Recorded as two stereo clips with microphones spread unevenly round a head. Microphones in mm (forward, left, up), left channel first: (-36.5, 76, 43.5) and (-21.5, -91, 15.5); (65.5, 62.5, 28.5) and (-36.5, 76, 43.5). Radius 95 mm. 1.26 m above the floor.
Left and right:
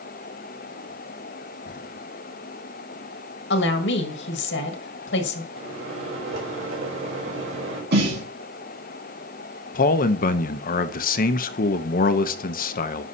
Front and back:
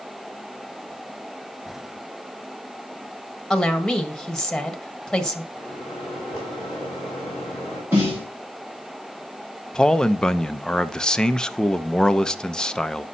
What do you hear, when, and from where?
3.5 s a woman speaking: 75° left, 1.3 m
5.5 s a microwave: 85° right, 3.5 m
7.9 s a snare drum: 110° right, 5 m
9.7 s a man speaking: 65° left, 0.7 m